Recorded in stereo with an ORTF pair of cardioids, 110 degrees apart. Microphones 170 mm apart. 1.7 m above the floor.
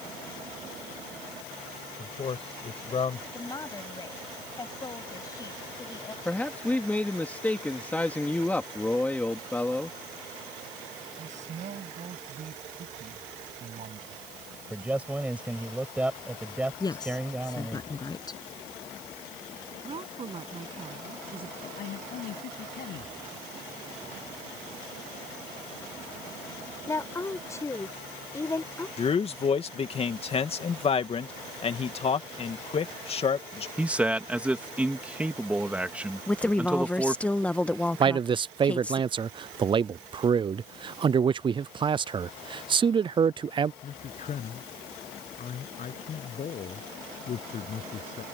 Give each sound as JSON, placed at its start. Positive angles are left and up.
{"t": 2.0, "sound": "a man speaking", "azimuth_deg": 35}
{"t": 3.3, "sound": "a woman speaking", "azimuth_deg": 20}
{"t": 6.2, "sound": "a man speaking", "azimuth_deg": 10}
{"t": 11.2, "sound": "a man speaking", "azimuth_deg": -45}
{"t": 14.7, "sound": "a man speaking", "azimuth_deg": -10}
{"t": 16.8, "sound": "a woman speaking", "azimuth_deg": 25}
{"t": 19.8, "sound": "a woman speaking", "azimuth_deg": -30}
{"t": 21.6, "sound": "a man speaking", "azimuth_deg": 65}
{"t": 26.9, "sound": "a woman speaking", "azimuth_deg": 15}
{"t": 29.0, "sound": "a man speaking", "azimuth_deg": 35}
{"t": 33.8, "sound": "a man speaking", "azimuth_deg": -5}
{"t": 36.3, "sound": "a woman speaking", "azimuth_deg": 10}
{"t": 38.0, "sound": "a man speaking", "azimuth_deg": -30}
{"t": 43.8, "sound": "a man speaking", "azimuth_deg": 45}